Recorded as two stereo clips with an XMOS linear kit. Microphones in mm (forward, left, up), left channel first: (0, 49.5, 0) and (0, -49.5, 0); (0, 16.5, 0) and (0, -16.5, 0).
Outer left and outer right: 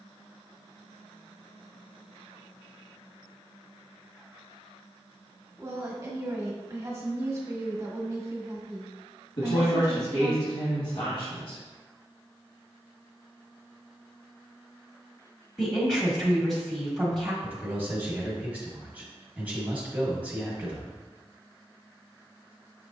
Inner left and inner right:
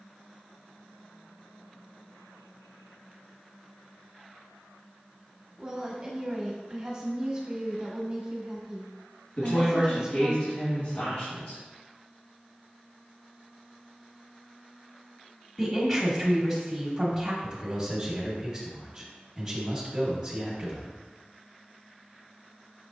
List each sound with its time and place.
5.6 s a woman speaking: 30° right (ahead or behind), 1.2 m
9.4 s a woman speaking: 55° left (ahead or behind), 1.8 m
15.6 s a woman speaking: 5° left (ahead or behind), 1.4 m
17.4 s a man speaking: 15° right (ahead or behind), 1.0 m